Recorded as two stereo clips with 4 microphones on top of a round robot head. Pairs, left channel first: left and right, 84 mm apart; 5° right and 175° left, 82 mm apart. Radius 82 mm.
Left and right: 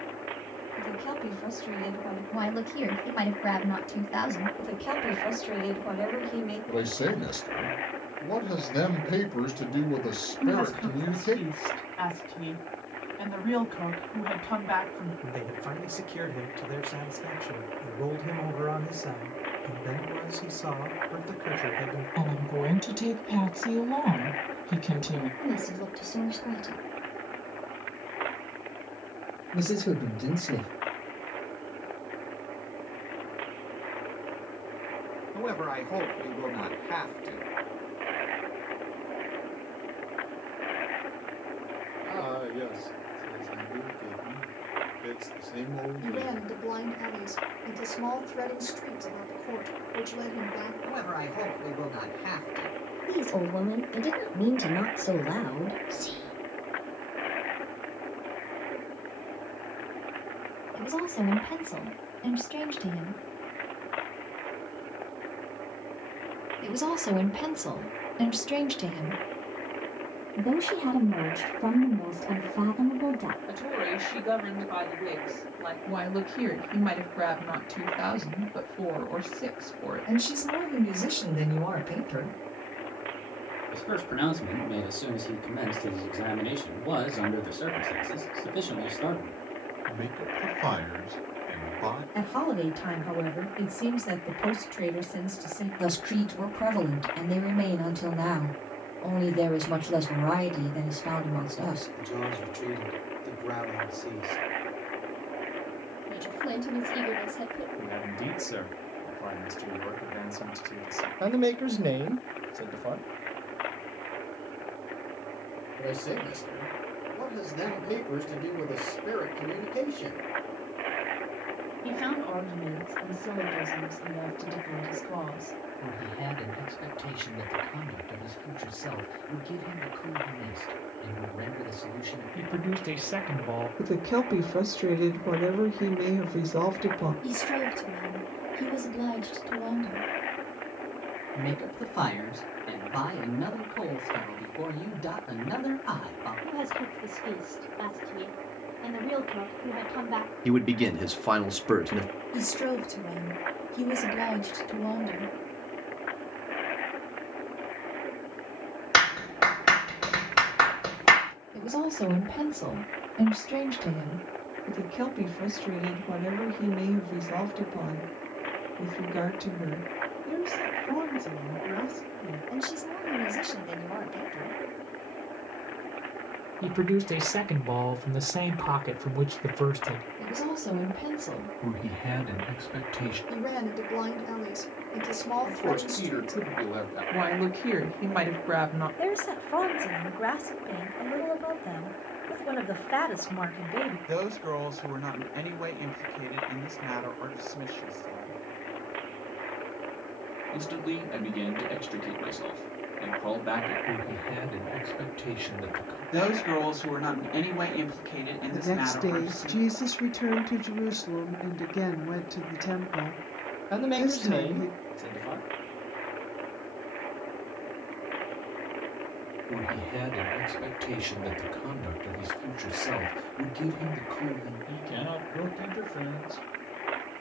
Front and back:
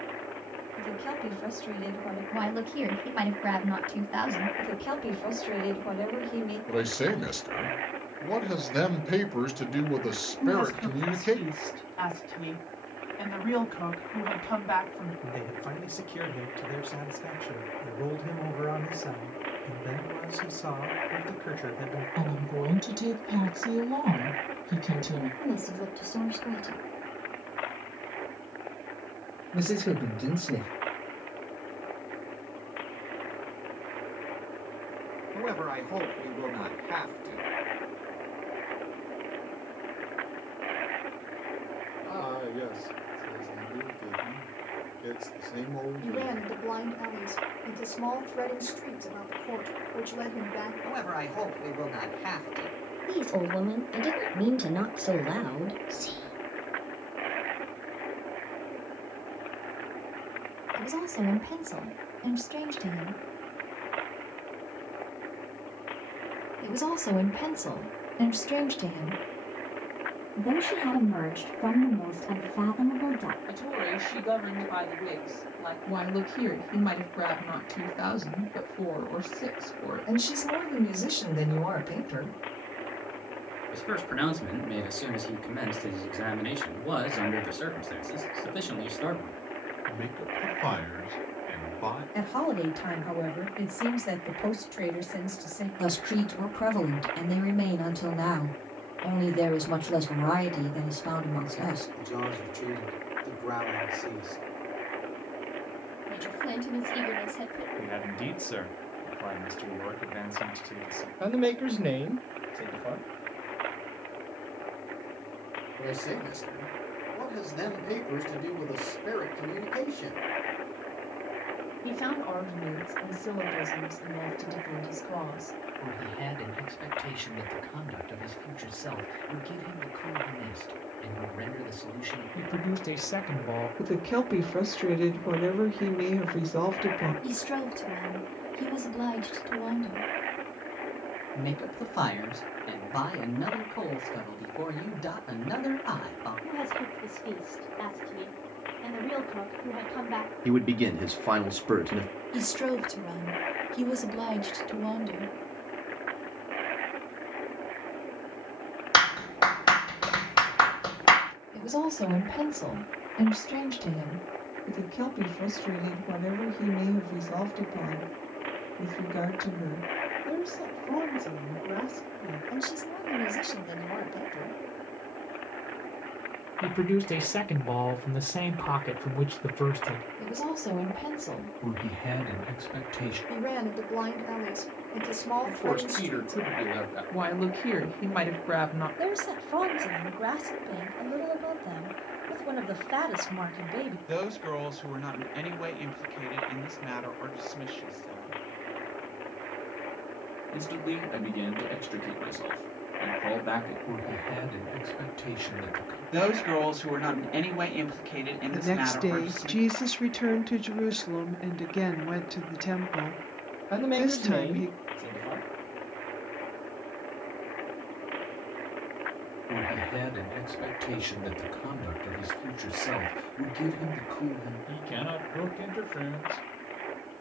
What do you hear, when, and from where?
0.8 s a woman speaking: 55° left, 1.8 m
2.3 s a woman speaking: 110° left, 1.0 m
4.6 s a woman speaking: 10° left, 2 m
6.7 s a man speaking: 80° left, 0.8 m
10.4 s a woman speaking: 20° left, 2 m
15.2 s a man speaking: 50° right, 0.8 m
22.2 s a woman speaking: 170° left, 0.8 m
25.4 s a woman speaking: 55° left, 1.2 m
29.5 s a man speaking: 70° left, 1.2 m
35.3 s a man speaking: 140° left, 0.8 m
42.0 s a man speaking: 5° right, 1.3 m
46.0 s a woman speaking: 55° left, 1.2 m
50.8 s a man speaking: 55° left, 1.9 m
53.1 s a woman speaking: 120° left, 0.8 m
55.9 s whispering: 35° left, 1.1 m
60.7 s a woman speaking: 150° left, 0.9 m
66.6 s a woman speaking: 20° right, 0.7 m
70.4 s a woman speaking: 70° right, 1.3 m
73.5 s a woman speaking: 25° right, 1.4 m
75.9 s a woman speaking: 15° right, 1.1 m
80.1 s a woman speaking: 20° left, 1.9 m
83.7 s a man speaking: 65° left, 1.8 m
89.9 s a man speaking: 65° right, 0.8 m
92.1 s a woman speaking: 25° left, 2 m
95.8 s a woman speaking: 10° right, 1.1 m
102.0 s a man speaking: 10° left, 1.9 m
106.1 s a woman speaking: 60° left, 1.6 m
107.8 s a man speaking: 55° left, 0.7 m
111.2 s a man speaking: 115° right, 0.6 m
115.8 s a man speaking: 35° left, 1.7 m
121.8 s a woman speaking: 20° left, 1.0 m
125.8 s a man speaking: 60° left, 1.7 m
132.3 s a man speaking: 30° right, 0.5 m
133.8 s a woman speaking: 95° right, 0.6 m
137.2 s a woman speaking: 60° left, 1.6 m
141.3 s a man speaking: 30° left, 1.2 m
146.4 s a woman speaking: 80° right, 0.5 m
150.4 s a man speaking: 165° right, 0.5 m
152.3 s a woman speaking: 80° left, 1.1 m
158.9 s a clap: 5° left, 2 m
161.5 s a woman speaking: 20° left, 2 m
164.7 s a woman speaking: 20° right, 1.0 m
170.3 s a woman speaking: 20° left, 2 m
172.5 s a woman speaking: 10° right, 0.6 m
176.6 s a man speaking: 65° right, 0.7 m
180.2 s a woman speaking: 40° left, 1.3 m
181.6 s a man speaking: 25° left, 2.0 m
183.3 s a woman speaking: 50° left, 1.1 m
185.4 s a man speaking: 55° left, 0.9 m
187.1 s a woman speaking: 55° right, 0.6 m
189.0 s a woman speaking: 155° left, 0.7 m
194.1 s a woman speaking: 105° right, 0.6 m
200.5 s a man speaking: 25° left, 1.1 m
203.9 s a man speaking: 20° left, 1.7 m
206.1 s a woman speaking: 75° left, 1.2 m
208.5 s a woman speaking: 75° left, 0.5 m
213.7 s a man speaking: 20° right, 1.0 m
219.5 s a man speaking: 10° right, 1.9 m
224.7 s a man speaking: 60° left, 1.1 m